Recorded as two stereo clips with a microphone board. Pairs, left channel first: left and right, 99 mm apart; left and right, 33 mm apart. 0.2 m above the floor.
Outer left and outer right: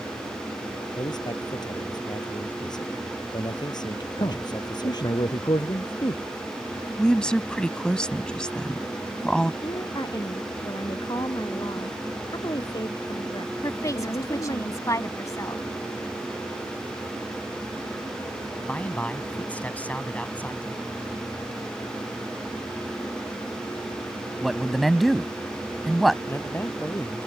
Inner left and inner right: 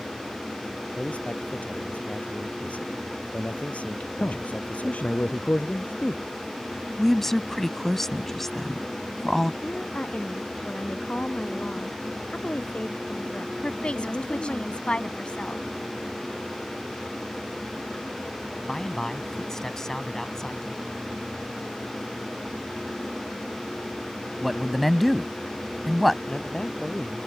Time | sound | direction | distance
1.0 | a man speaking | 45° left (ahead or behind) | ?
4.2 | a man speaking | 50° left (ahead or behind) | ?
7.0 | a woman speaking | 10° left (ahead or behind) | ?
9.6 | a woman speaking | 40° left (ahead or behind) | ?
13.6 | a woman speaking | 35° left (ahead or behind) | ?
18.7 | a man speaking | 15° left (ahead or behind) | ?
24.4 | a man speaking | centre (ahead or behind) | ?
26.3 | a man speaking | 20° left (ahead or behind) | ?